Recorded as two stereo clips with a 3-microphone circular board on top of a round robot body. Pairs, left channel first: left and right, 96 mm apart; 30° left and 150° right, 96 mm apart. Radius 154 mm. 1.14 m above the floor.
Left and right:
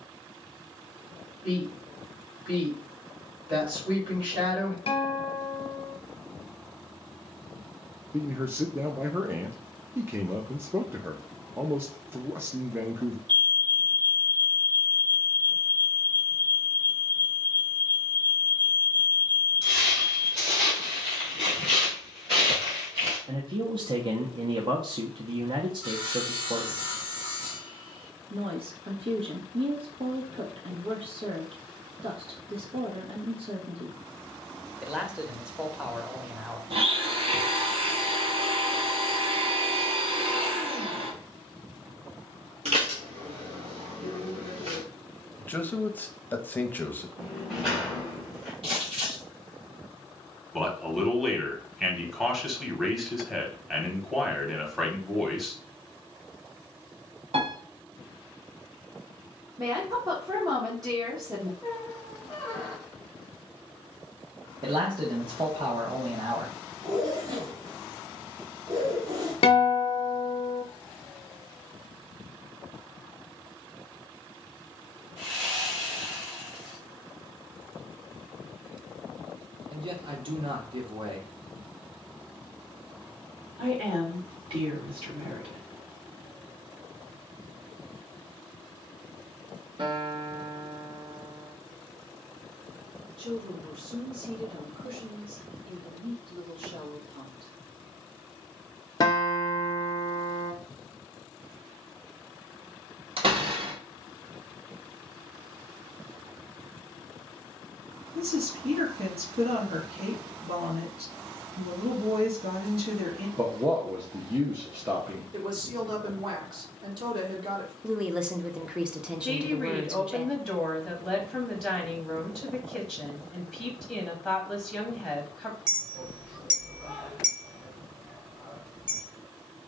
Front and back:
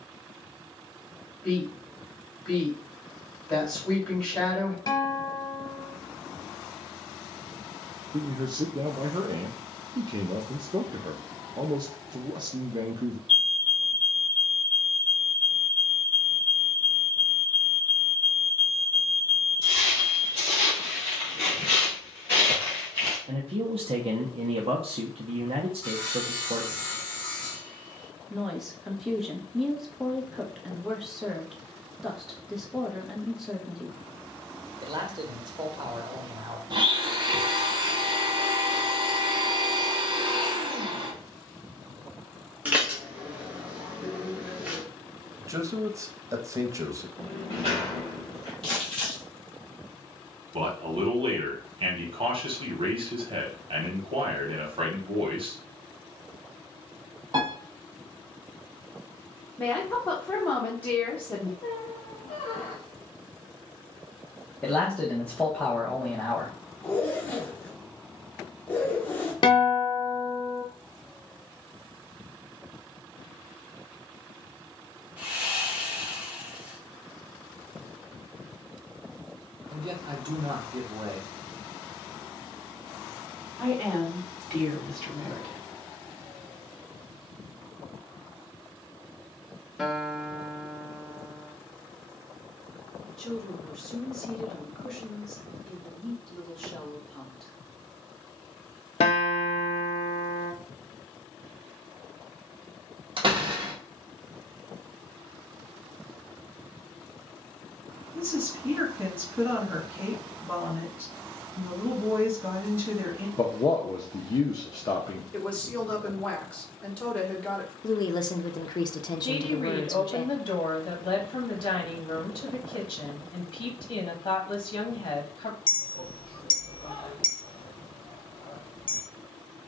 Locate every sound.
1.4 s a woman speaking: 55° right, 2.5 m
4.9 s a guitar: 75° left, 1.0 m
8.1 s a man speaking: 150° right, 0.6 m
13.3 s a fire alarm: 55° right, 2.5 m
19.6 s footsteps: 175° left, 1.3 m; by 23.2 s 35° right, 2 m
23.3 s a man speaking: 130° right, 0.5 m
25.8 s sawing: 40° right, 1.8 m
28.3 s a woman speaking: 65° right, 1.0 m
34.8 s a man speaking: 170° right, 1.0 m
36.7 s a blender: 110° right, 0.7 m
42.6 s dishes clattering: 75° right, 1.0 m
45.4 s a man speaking: 160° left, 0.8 m
47.2 s a sliding door: straight ahead, 1.0 m
48.6 s crumpling: 50° right, 1.7 m
50.5 s a man speaking: straight behind, 0.9 m
57.3 s a piano: 105° right, 0.7 m
59.6 s a woman speaking: 40° right, 1.1 m
61.6 s a squeak: straight ahead, 0.9 m
64.6 s a man speaking: 50° right, 0.9 m
66.8 s a zipper: 40° right, 1.1 m
69.4 s a guitar: 70° left, 0.6 m
75.2 s sawing: 75° right, 1.4 m
79.7 s a man speaking: 110° right, 0.9 m
83.6 s a woman speaking: 60° right, 2.5 m
89.8 s a guitar: 60° right, 1.0 m
93.1 s a woman speaking: 55° right, 1.5 m
99.0 s a guitar: 40° left, 0.6 m
103.2 s a door slam: 115° right, 0.8 m
108.2 s a woman speaking: 80° right, 2.5 m
113.4 s a man speaking: 20° right, 0.6 m
115.3 s a woman speaking: 50° right, 1.4 m
117.8 s a woman speaking: 10° right, 0.7 m
119.2 s a woman speaking: 5° right, 1.0 m
125.7 s a clink: 5° right, 0.9 m